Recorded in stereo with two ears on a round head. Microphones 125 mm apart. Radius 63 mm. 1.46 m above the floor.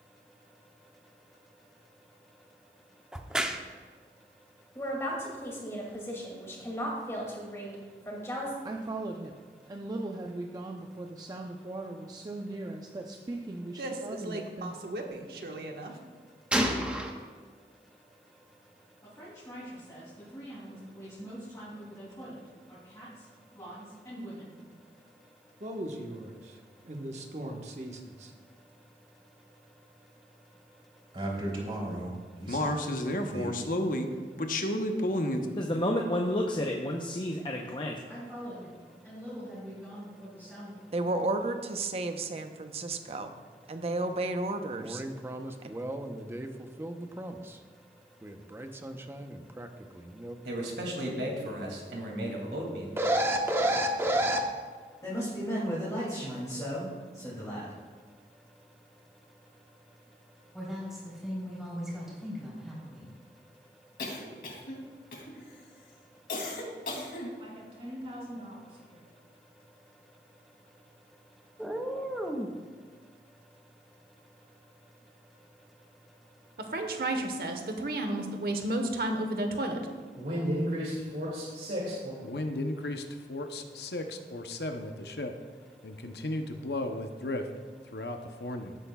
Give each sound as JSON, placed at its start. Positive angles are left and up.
{"t": 3.1, "sound": "a crack", "side_deg": -5, "distance_m": 0.7}
{"t": 4.8, "sound": "a woman speaking", "side_deg": 20, "distance_m": 2.5}
{"t": 8.7, "sound": "a woman speaking", "side_deg": -25, "distance_m": 0.6}
{"t": 13.8, "sound": "a woman speaking", "side_deg": -85, "distance_m": 1.4}
{"t": 16.5, "sound": "a gunshot", "side_deg": -5, "distance_m": 0.9}
{"t": 19.0, "sound": "a woman speaking", "side_deg": 25, "distance_m": 3.0}
{"t": 25.6, "sound": "a man speaking", "side_deg": -50, "distance_m": 1.3}
{"t": 31.1, "sound": "a man speaking", "side_deg": -40, "distance_m": 3.0}
{"t": 32.5, "sound": "a man speaking", "side_deg": 65, "distance_m": 1.0}
{"t": 35.6, "sound": "a man speaking", "side_deg": 35, "distance_m": 0.7}
{"t": 38.1, "sound": "a woman speaking", "side_deg": -15, "distance_m": 4.0}
{"t": 40.9, "sound": "a woman speaking", "side_deg": -45, "distance_m": 0.8}
{"t": 44.7, "sound": "a man speaking", "side_deg": -15, "distance_m": 0.8}
{"t": 50.5, "sound": "a man speaking", "side_deg": -85, "distance_m": 2.5}
{"t": 53.0, "sound": "an alarm", "side_deg": -15, "distance_m": 0.8}
{"t": 55.0, "sound": "a man speaking", "side_deg": 25, "distance_m": 2.5}
{"t": 60.5, "sound": "a woman speaking", "side_deg": -5, "distance_m": 3.5}
{"t": 64.0, "sound": "a cough", "side_deg": 75, "distance_m": 2.5}
{"t": 67.4, "sound": "a woman speaking", "side_deg": -45, "distance_m": 4.0}
{"t": 71.6, "sound": "a cat meowing", "side_deg": 0, "distance_m": 0.8}
{"t": 76.6, "sound": "a woman speaking", "side_deg": -70, "distance_m": 1.1}
{"t": 80.2, "sound": "a man speaking", "side_deg": -70, "distance_m": 2.5}
{"t": 82.2, "sound": "a man speaking", "side_deg": 85, "distance_m": 0.7}